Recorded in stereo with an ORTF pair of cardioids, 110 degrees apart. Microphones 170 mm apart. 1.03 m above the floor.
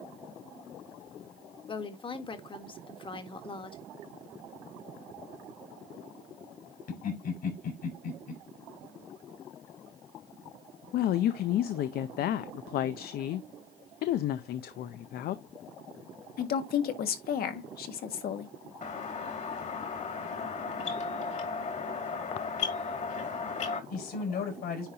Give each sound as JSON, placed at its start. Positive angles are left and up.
{"t": 1.7, "sound": "a woman speaking", "azimuth_deg": 30, "distance_m": 1.5}
{"t": 6.9, "sound": "laughter", "azimuth_deg": 60, "distance_m": 4.5}
{"t": 10.9, "sound": "a woman speaking", "azimuth_deg": 65, "distance_m": 0.6}
{"t": 16.4, "sound": "a woman speaking", "azimuth_deg": 65, "distance_m": 1.5}
{"t": 18.8, "sound": "a doorbell", "azimuth_deg": 45, "distance_m": 2.5}
{"t": 23.9, "sound": "a woman speaking", "azimuth_deg": 65, "distance_m": 5.0}